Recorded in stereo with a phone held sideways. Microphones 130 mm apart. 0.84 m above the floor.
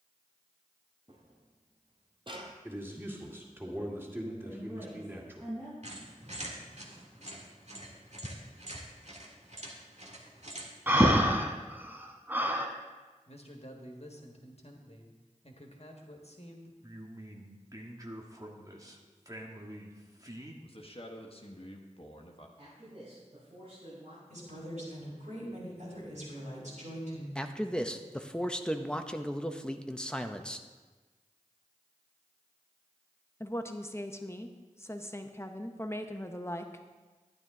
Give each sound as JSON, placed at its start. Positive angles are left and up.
{"t": 1.1, "sound": "footsteps", "side_deg": -40, "distance_m": 2.5}
{"t": 2.6, "sound": "a man speaking", "side_deg": -15, "distance_m": 2.0}
{"t": 4.4, "sound": "a woman speaking", "side_deg": -25, "distance_m": 6.5}
{"t": 5.8, "sound": "a squeak", "side_deg": -55, "distance_m": 1.7}
{"t": 10.9, "sound": "breathing", "side_deg": -15, "distance_m": 1.1}
{"t": 13.3, "sound": "a man speaking", "side_deg": 55, "distance_m": 1.4}
{"t": 16.8, "sound": "a man speaking", "side_deg": -25, "distance_m": 1.4}
{"t": 20.6, "sound": "a man speaking", "side_deg": 45, "distance_m": 1.3}
{"t": 22.6, "sound": "a man speaking", "side_deg": -45, "distance_m": 5.5}
{"t": 24.3, "sound": "a woman speaking", "side_deg": -60, "distance_m": 6.0}
{"t": 27.4, "sound": "a man speaking", "side_deg": 5, "distance_m": 0.6}
{"t": 33.4, "sound": "a woman speaking", "side_deg": 20, "distance_m": 0.7}